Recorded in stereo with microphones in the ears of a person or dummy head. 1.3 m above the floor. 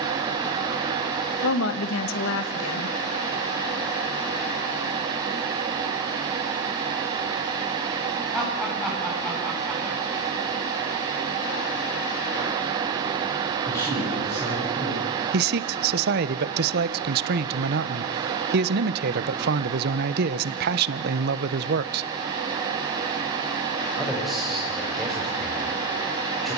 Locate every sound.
1.4 s a woman speaking: 80° left, 1.8 m
8.3 s laughter: centre (ahead or behind), 7.5 m
13.7 s a man speaking: 15° left (ahead or behind), 9.5 m
15.3 s a man speaking: 60° right (ahead or behind), 0.9 m
24.0 s a man speaking: centre (ahead or behind), 5 m